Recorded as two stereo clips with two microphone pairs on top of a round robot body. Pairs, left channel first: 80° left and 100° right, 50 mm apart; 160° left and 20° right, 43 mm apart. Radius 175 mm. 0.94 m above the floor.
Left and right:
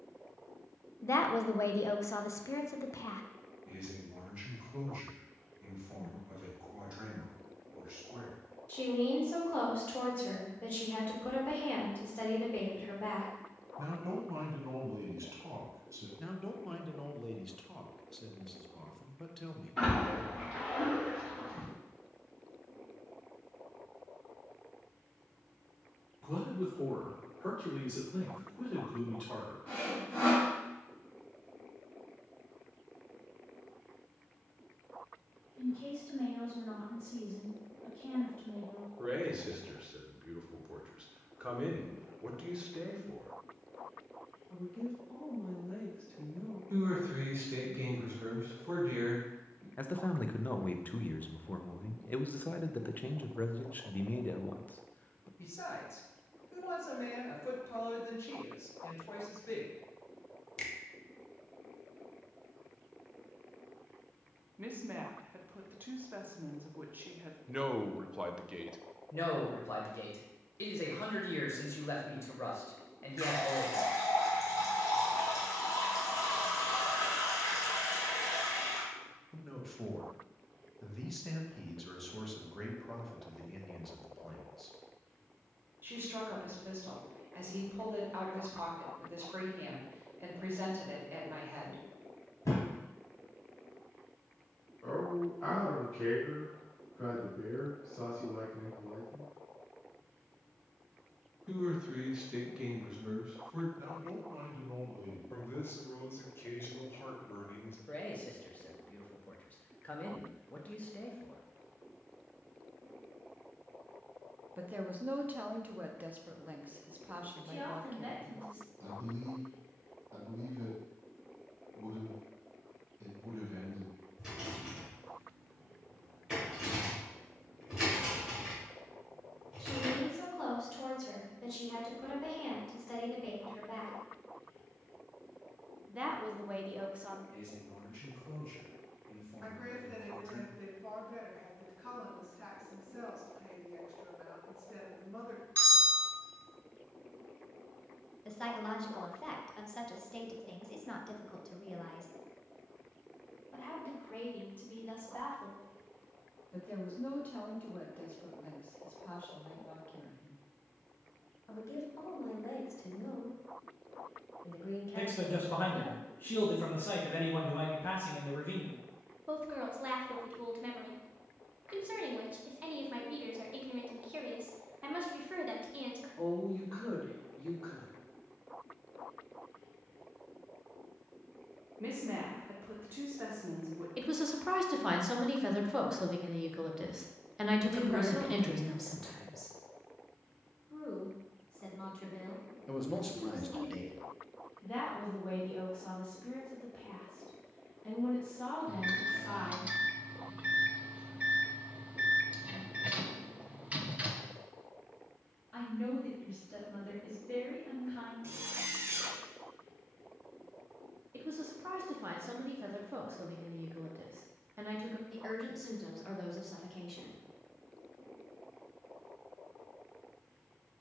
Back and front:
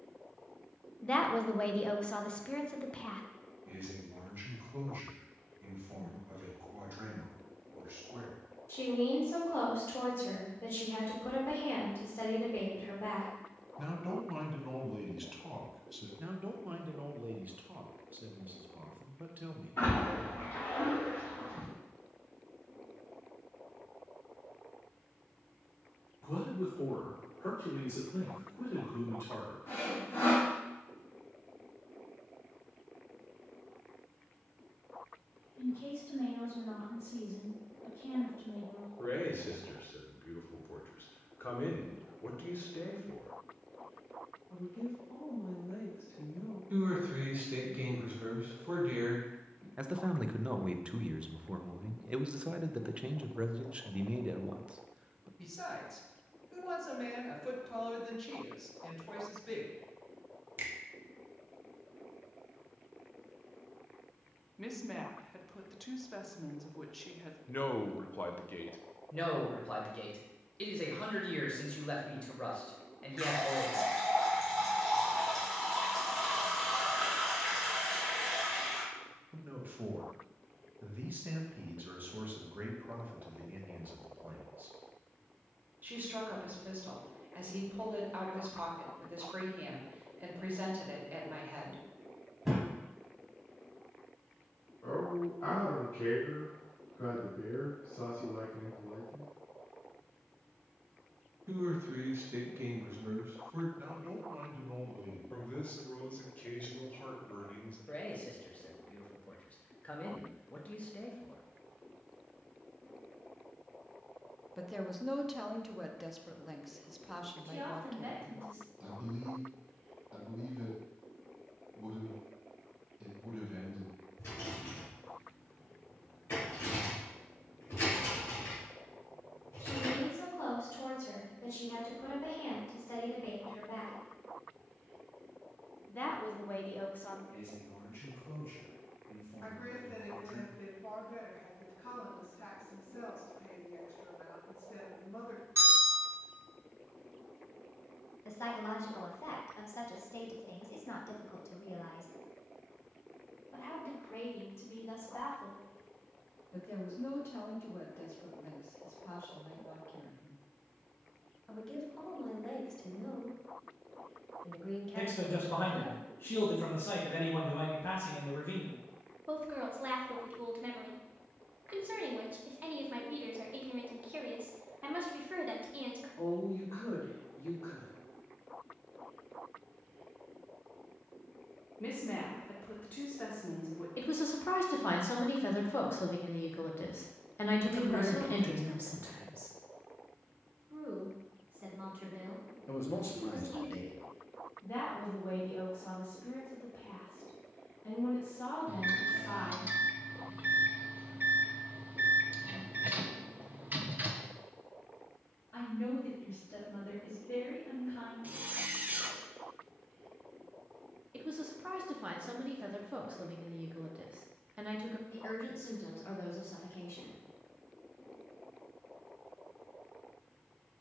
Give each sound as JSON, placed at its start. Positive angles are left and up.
{"t": 1.0, "sound": "a woman speaking", "azimuth_deg": 90, "distance_m": 0.6}
{"t": 3.6, "sound": "a man speaking", "azimuth_deg": -30, "distance_m": 1.6}
{"t": 8.7, "sound": "a woman speaking", "azimuth_deg": 135, "distance_m": 1.8}
{"t": 13.8, "sound": "a man speaking", "azimuth_deg": -100, "distance_m": 1.0}
{"t": 16.2, "sound": "a man speaking", "azimuth_deg": 0, "distance_m": 0.8}
{"t": 19.8, "sound": "a splash", "azimuth_deg": 160, "distance_m": 2.0}
{"t": 26.2, "sound": "a man speaking", "azimuth_deg": 150, "distance_m": 2.5}
{"t": 29.7, "sound": "sawing", "azimuth_deg": 150, "distance_m": 2.0}
{"t": 35.6, "sound": "a woman speaking", "azimuth_deg": 145, "distance_m": 2.0}
{"t": 39.0, "sound": "a man speaking", "azimuth_deg": -170, "distance_m": 1.1}
{"t": 44.5, "sound": "a woman speaking", "azimuth_deg": 145, "distance_m": 1.1}
{"t": 46.7, "sound": "a man speaking", "azimuth_deg": -60, "distance_m": 1.6}
{"t": 49.8, "sound": "a man speaking", "azimuth_deg": 30, "distance_m": 0.5}
{"t": 55.4, "sound": "a woman speaking", "azimuth_deg": 70, "distance_m": 1.2}
{"t": 60.6, "sound": "a finger snap", "azimuth_deg": 10, "distance_m": 0.8}
{"t": 64.6, "sound": "a woman speaking", "azimuth_deg": -105, "distance_m": 0.8}
{"t": 67.5, "sound": "a man speaking", "azimuth_deg": -170, "distance_m": 0.6}
{"t": 69.1, "sound": "a man speaking", "azimuth_deg": 95, "distance_m": 1.2}
{"t": 73.2, "sound": "a running tap", "azimuth_deg": 75, "distance_m": 0.8}
{"t": 79.3, "sound": "a man speaking", "azimuth_deg": -5, "distance_m": 1.0}
{"t": 85.8, "sound": "a woman speaking", "azimuth_deg": -55, "distance_m": 1.4}
{"t": 92.5, "sound": "a thud", "azimuth_deg": 65, "distance_m": 1.1}
{"t": 94.8, "sound": "a man speaking", "azimuth_deg": 160, "distance_m": 1.4}
{"t": 101.5, "sound": "a man speaking", "azimuth_deg": -25, "distance_m": 0.9}
{"t": 103.8, "sound": "a man speaking", "azimuth_deg": -65, "distance_m": 1.1}
{"t": 105.3, "sound": "a man speaking", "azimuth_deg": 105, "distance_m": 1.2}
{"t": 107.9, "sound": "a man speaking", "azimuth_deg": 115, "distance_m": 1.0}
{"t": 114.6, "sound": "a woman speaking", "azimuth_deg": -90, "distance_m": 0.8}
{"t": 117.5, "sound": "a woman speaking", "azimuth_deg": -40, "distance_m": 1.5}
{"t": 118.8, "sound": "a man speaking", "azimuth_deg": -75, "distance_m": 1.2}
{"t": 124.2, "sound": "a rattle", "azimuth_deg": 175, "distance_m": 1.5}
{"t": 129.6, "sound": "a woman speaking", "azimuth_deg": 160, "distance_m": 1.8}
{"t": 135.9, "sound": "a woman speaking", "azimuth_deg": -165, "distance_m": 0.9}
{"t": 137.3, "sound": "a man speaking", "azimuth_deg": 150, "distance_m": 2.0}
{"t": 139.4, "sound": "a woman speaking", "azimuth_deg": 175, "distance_m": 2.5}
{"t": 145.6, "sound": "a bell", "azimuth_deg": 10, "distance_m": 1.1}
{"t": 148.2, "sound": "a woman speaking", "azimuth_deg": 155, "distance_m": 0.8}
{"t": 153.5, "sound": "a woman speaking", "azimuth_deg": 135, "distance_m": 1.6}
{"t": 156.5, "sound": "a woman speaking", "azimuth_deg": 140, "distance_m": 1.2}
{"t": 161.5, "sound": "a woman speaking", "azimuth_deg": 80, "distance_m": 1.2}
{"t": 164.9, "sound": "a man speaking", "azimuth_deg": 125, "distance_m": 0.9}
{"t": 169.3, "sound": "a woman speaking", "azimuth_deg": -40, "distance_m": 1.1}
{"t": 176.2, "sound": "a woman speaking", "azimuth_deg": 150, "distance_m": 1.6}
{"t": 181.8, "sound": "a woman speaking", "azimuth_deg": -150, "distance_m": 0.7}
{"t": 184.0, "sound": "a woman speaking", "azimuth_deg": 180, "distance_m": 0.9}
{"t": 187.6, "sound": "a woman speaking", "azimuth_deg": -5, "distance_m": 1.6}
{"t": 190.7, "sound": "a woman speaking", "azimuth_deg": 15, "distance_m": 1.7}
{"t": 192.7, "sound": "a man speaking", "azimuth_deg": 165, "distance_m": 0.8}
{"t": 194.6, "sound": "a woman speaking", "azimuth_deg": 145, "distance_m": 1.2}
{"t": 198.7, "sound": "a microwave", "azimuth_deg": -40, "distance_m": 0.7}
{"t": 205.5, "sound": "a woman speaking", "azimuth_deg": 145, "distance_m": 2.0}
{"t": 208.2, "sound": "a zipper", "azimuth_deg": -65, "distance_m": 0.6}
{"t": 211.1, "sound": "a woman speaking", "azimuth_deg": -70, "distance_m": 0.7}
{"t": 215.1, "sound": "a woman speaking", "azimuth_deg": 170, "distance_m": 1.2}